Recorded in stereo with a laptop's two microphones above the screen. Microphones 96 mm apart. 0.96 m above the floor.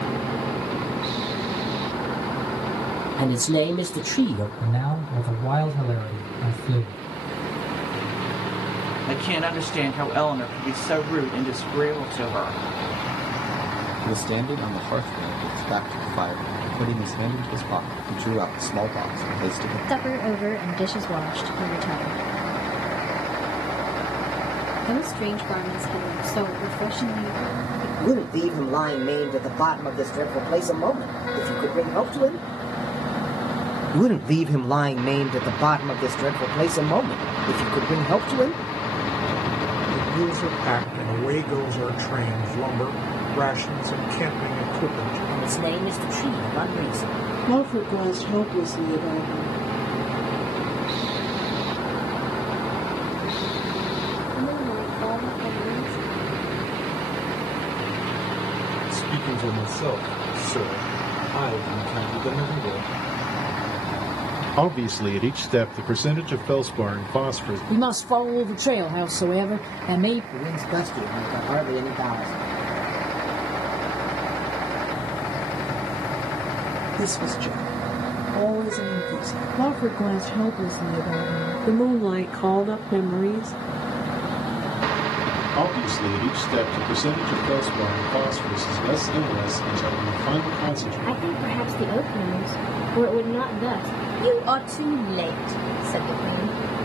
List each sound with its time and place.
3.2 s a man speaking: 40° left (ahead or behind), 1.2 m
4.6 s a man speaking: 40° left (ahead or behind), 2 m
9.1 s a woman speaking: 15° left (ahead or behind), 1.2 m
14.1 s a man speaking: 55° right (ahead or behind), 0.9 m
19.9 s a woman speaking: centre (ahead or behind), 1.1 m
24.8 s a woman speaking: 65° left (ahead or behind), 1.9 m
28.0 s a man speaking: 30° left (ahead or behind), 1.7 m
33.9 s a man speaking: 5° left (ahead or behind), 0.5 m
39.9 s a man speaking: 25° left (ahead or behind), 1.1 m
45.3 s a man speaking: 25° right (ahead or behind), 1.0 m
47.5 s a woman speaking: 60° left (ahead or behind), 1.9 m
54.4 s a woman speaking: 70° left (ahead or behind), 1.7 m
58.9 s a man speaking: 25° left (ahead or behind), 1.6 m
64.6 s a man speaking: 15° right (ahead or behind), 0.7 m
67.7 s a woman speaking: 40° right (ahead or behind), 0.7 m
70.3 s a man speaking: 50° right (ahead or behind), 0.8 m
77.0 s a woman speaking: 65° right (ahead or behind), 1.4 m
79.6 s a woman speaking: 15° left (ahead or behind), 1.0 m
81.7 s a woman speaking: 5° left (ahead or behind), 1.3 m
85.6 s a man speaking: 60° right (ahead or behind), 1.6 m
91.0 s a woman speaking: 15° left (ahead or behind), 1.2 m
94.2 s a woman speaking: 25° right (ahead or behind), 0.9 m